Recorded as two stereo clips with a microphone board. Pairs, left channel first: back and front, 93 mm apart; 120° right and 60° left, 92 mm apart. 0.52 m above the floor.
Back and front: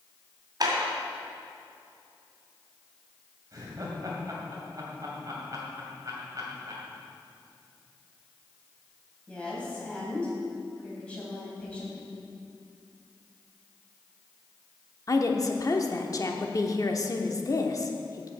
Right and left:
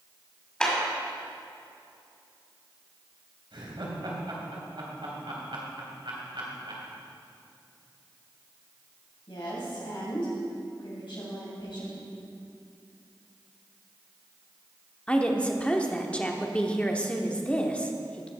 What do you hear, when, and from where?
0.6 s a clap: 40° right, 2 m
3.5 s laughter: 45° left, 3 m
9.3 s a woman speaking: 105° right, 3.5 m
15.1 s a woman speaking: 170° left, 0.8 m